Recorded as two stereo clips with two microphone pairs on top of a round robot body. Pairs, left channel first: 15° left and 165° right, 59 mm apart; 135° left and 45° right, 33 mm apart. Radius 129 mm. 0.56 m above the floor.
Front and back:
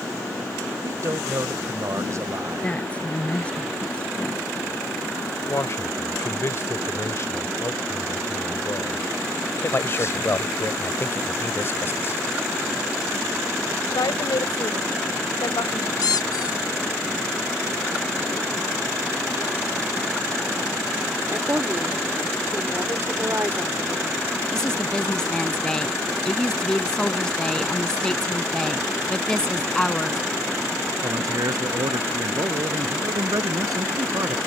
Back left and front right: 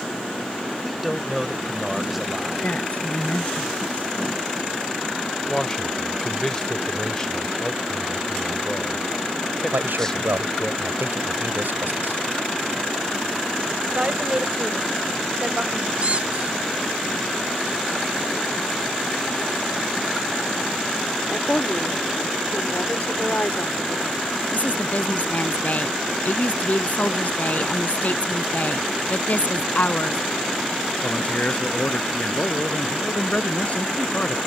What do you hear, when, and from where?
0.8 s a man speaking: 135° right
2.6 s a woman speaking: 85° left
5.5 s a man speaking: 60° left
9.7 s a man speaking: 35° right
13.9 s a woman speaking: 10° left
16.0 s a squeak: 5° left
21.3 s a woman speaking: 150° left
24.5 s a woman speaking: 95° left
31.0 s a man speaking: 175° left